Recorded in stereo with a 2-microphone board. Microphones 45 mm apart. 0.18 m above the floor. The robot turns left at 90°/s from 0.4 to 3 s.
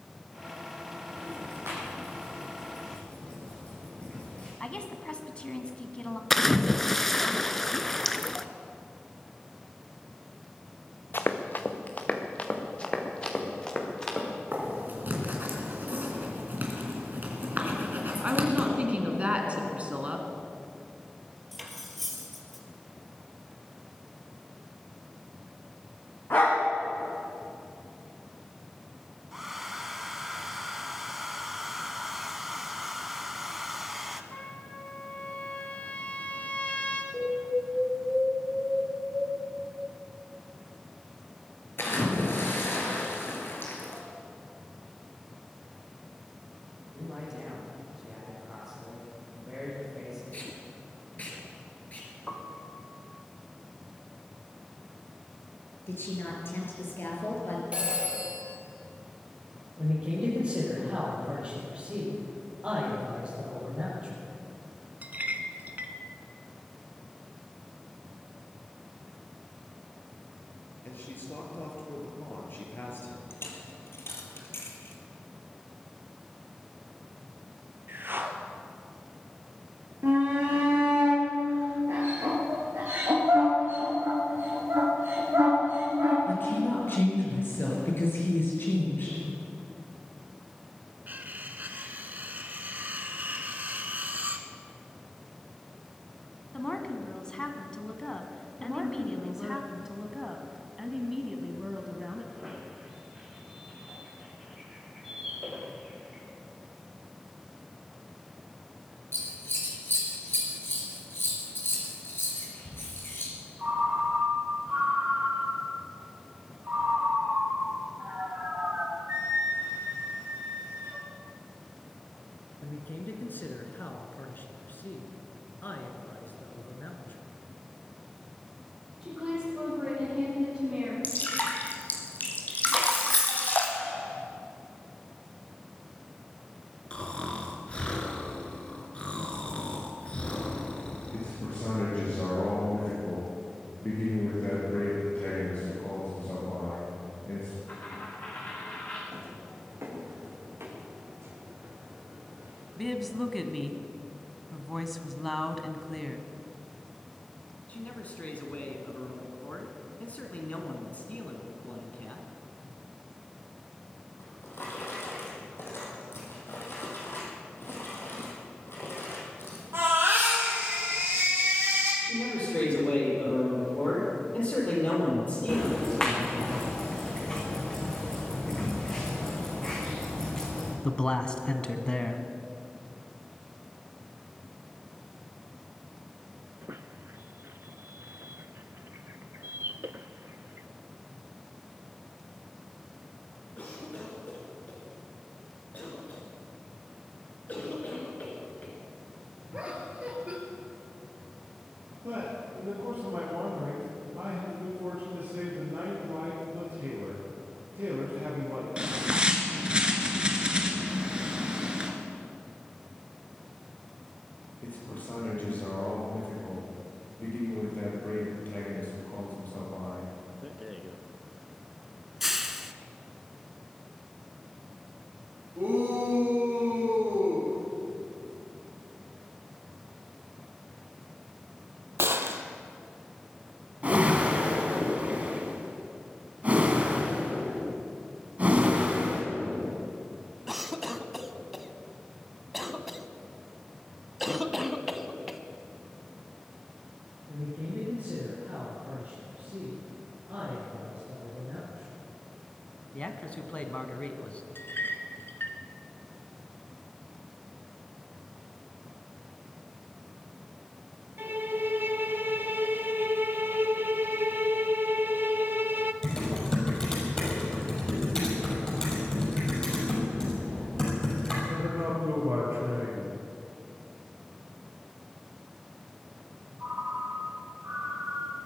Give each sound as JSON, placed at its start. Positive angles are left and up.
{"t": 1.2, "sound": "ticking", "side_deg": -45, "distance_m": 6.5}
{"t": 4.6, "sound": "a woman speaking", "side_deg": 25, "distance_m": 1.2}
{"t": 6.3, "sound": "a splash", "side_deg": 5, "distance_m": 0.6}
{"t": 11.1, "sound": "running footsteps", "side_deg": 55, "distance_m": 1.4}
{"t": 14.5, "sound": "writing", "side_deg": -45, "distance_m": 2.5}
{"t": 18.2, "sound": "a woman speaking", "side_deg": -30, "distance_m": 2.5}
{"t": 21.5, "sound": "cutlery clinking", "side_deg": 0, "distance_m": 2.5}
{"t": 26.3, "sound": "a dog barking", "side_deg": 60, "distance_m": 5.5}
{"t": 29.3, "sound": "a hair dryer", "side_deg": -5, "distance_m": 0.9}
{"t": 34.3, "sound": "a trumpet", "side_deg": 35, "distance_m": 1.3}
{"t": 37.1, "sound": "an alarm", "side_deg": 5, "distance_m": 5.0}
{"t": 41.8, "sound": "a splash", "side_deg": 60, "distance_m": 3.0}
{"t": 46.9, "sound": "a man speaking", "side_deg": -10, "distance_m": 7.0}
{"t": 50.3, "sound": "tape being pulled", "side_deg": 40, "distance_m": 4.0}
{"t": 52.3, "sound": "a piano", "side_deg": 15, "distance_m": 3.0}
{"t": 55.9, "sound": "a woman speaking", "side_deg": 60, "distance_m": 3.5}
{"t": 57.7, "sound": "a phone ringing", "side_deg": -30, "distance_m": 3.5}
{"t": 59.8, "sound": "a man speaking", "side_deg": -25, "distance_m": 6.5}
{"t": 65.0, "sound": "a clink", "side_deg": -40, "distance_m": 1.0}
{"t": 70.8, "sound": "a man speaking", "side_deg": 55, "distance_m": 3.5}
{"t": 73.3, "sound": "a dropped coin", "side_deg": 70, "distance_m": 2.0}
{"t": 77.9, "sound": "a whoosh", "side_deg": -55, "distance_m": 1.4}
{"t": 80.0, "sound": "a shout", "side_deg": -65, "distance_m": 2.5}
{"t": 86.3, "sound": "a woman speaking", "side_deg": 60, "distance_m": 3.5}
{"t": 91.1, "sound": "cutlery clinking", "side_deg": -40, "distance_m": 1.2}
{"t": 96.5, "sound": "a woman speaking", "side_deg": 20, "distance_m": 1.5}
{"t": 98.6, "sound": "a woman speaking", "side_deg": -10, "distance_m": 1.1}
{"t": 102.3, "sound": "a squeak", "side_deg": 0, "distance_m": 6.0}
{"t": 109.1, "sound": "scissors", "side_deg": 60, "distance_m": 3.5}
{"t": 113.6, "sound": "a ringtone", "side_deg": -40, "distance_m": 4.5}
{"t": 119.1, "sound": "a flute", "side_deg": -70, "distance_m": 6.5}
{"t": 122.6, "sound": "a man speaking", "side_deg": 50, "distance_m": 1.9}
{"t": 129.0, "sound": "a woman speaking", "side_deg": -15, "distance_m": 7.0}
{"t": 131.0, "sound": "dripping", "side_deg": 40, "distance_m": 1.8}
{"t": 132.7, "sound": "cutlery clinking", "side_deg": -5, "distance_m": 4.0}
{"t": 136.9, "sound": "snoring", "side_deg": 25, "distance_m": 1.9}
{"t": 141.1, "sound": "a man speaking", "side_deg": 55, "distance_m": 4.0}
{"t": 147.7, "sound": "a dropped coin", "side_deg": 40, "distance_m": 4.0}
{"t": 149.1, "sound": "footsteps", "side_deg": -80, "distance_m": 6.5}
{"t": 152.8, "sound": "a woman speaking", "side_deg": 5, "distance_m": 1.2}
{"t": 157.7, "sound": "a man speaking", "side_deg": 35, "distance_m": 2.0}
{"t": 164.2, "sound": "a drawer", "side_deg": 70, "distance_m": 3.5}
{"t": 169.7, "sound": "a baby crying", "side_deg": -65, "distance_m": 5.0}
{"t": 172.0, "sound": "a man speaking", "side_deg": 35, "distance_m": 7.5}
{"t": 175.5, "sound": "ticking", "side_deg": 20, "distance_m": 5.0}
{"t": 180.8, "sound": "a man speaking", "side_deg": 25, "distance_m": 1.2}
{"t": 186.6, "sound": "a squeak", "side_deg": -70, "distance_m": 0.5}
{"t": 193.6, "sound": "a cough", "side_deg": 40, "distance_m": 2.5}
{"t": 199.5, "sound": "laughter", "side_deg": -30, "distance_m": 3.0}
{"t": 202.0, "sound": "a man speaking", "side_deg": -55, "distance_m": 4.5}
{"t": 208.8, "sound": "a bird", "side_deg": -20, "distance_m": 2.0}
{"t": 214.6, "sound": "a man speaking", "side_deg": 45, "distance_m": 5.5}
{"t": 220.4, "sound": "a rattle", "side_deg": -5, "distance_m": 0.8}
{"t": 225.6, "sound": "a shout", "side_deg": -55, "distance_m": 5.5}
{"t": 232.0, "sound": "a gunshot", "side_deg": -70, "distance_m": 0.9}
{"t": 233.8, "sound": "a whoosh", "side_deg": -35, "distance_m": 1.9}
{"t": 240.5, "sound": "a cough", "side_deg": 0, "distance_m": 1.0}
{"t": 247.3, "sound": "a man speaking", "side_deg": -40, "distance_m": 3.0}
{"t": 252.9, "sound": "a man speaking", "side_deg": 35, "distance_m": 1.2}
{"t": 254.6, "sound": "a clink", "side_deg": 60, "distance_m": 1.3}
{"t": 261.2, "sound": "a violin", "side_deg": -60, "distance_m": 0.6}
{"t": 266.0, "sound": "typing on a keyboard", "side_deg": 15, "distance_m": 6.0}
{"t": 271.5, "sound": "a man speaking", "side_deg": -70, "distance_m": 4.5}
{"t": 276.6, "sound": "a ringtone", "side_deg": -50, "distance_m": 4.0}